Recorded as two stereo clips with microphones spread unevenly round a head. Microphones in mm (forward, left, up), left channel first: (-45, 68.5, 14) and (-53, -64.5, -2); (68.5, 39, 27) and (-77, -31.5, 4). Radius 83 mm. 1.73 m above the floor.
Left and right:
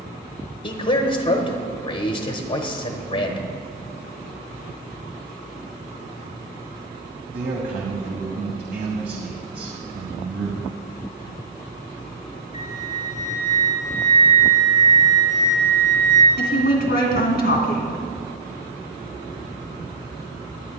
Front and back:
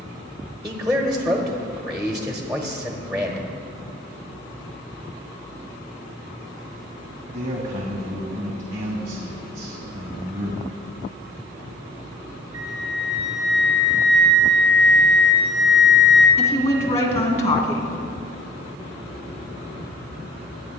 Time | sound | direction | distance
0.6 | a man speaking | 110° left | 1.0 m
7.3 | a man speaking | 95° right | 1.3 m
12.5 | a flute | 100° right | 3 m
16.4 | a woman speaking | 80° left | 2.5 m